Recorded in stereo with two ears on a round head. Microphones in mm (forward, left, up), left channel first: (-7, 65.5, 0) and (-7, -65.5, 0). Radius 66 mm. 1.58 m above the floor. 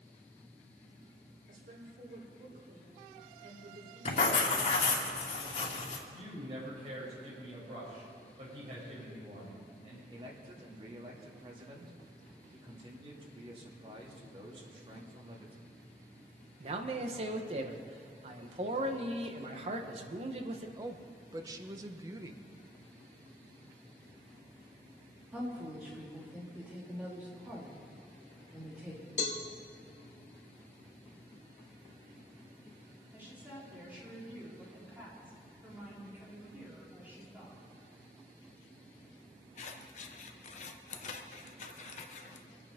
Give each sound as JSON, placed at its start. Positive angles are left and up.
{"t": 1.5, "sound": "a woman speaking", "side_deg": -60, "distance_m": 5.0}
{"t": 4.0, "sound": "writing", "side_deg": 50, "distance_m": 3.0}
{"t": 6.1, "sound": "a man speaking", "side_deg": -40, "distance_m": 7.5}
{"t": 10.1, "sound": "a man speaking", "side_deg": -40, "distance_m": 2.5}
{"t": 16.6, "sound": "a man speaking", "side_deg": -45, "distance_m": 1.5}
{"t": 20.8, "sound": "a woman speaking", "side_deg": -25, "distance_m": 1.0}
{"t": 25.3, "sound": "a woman speaking", "side_deg": -10, "distance_m": 3.0}
{"t": 29.2, "sound": "a cowbell", "side_deg": 60, "distance_m": 2.0}
{"t": 33.1, "sound": "a woman speaking", "side_deg": -15, "distance_m": 4.0}
{"t": 39.6, "sound": "scissors", "side_deg": 55, "distance_m": 1.2}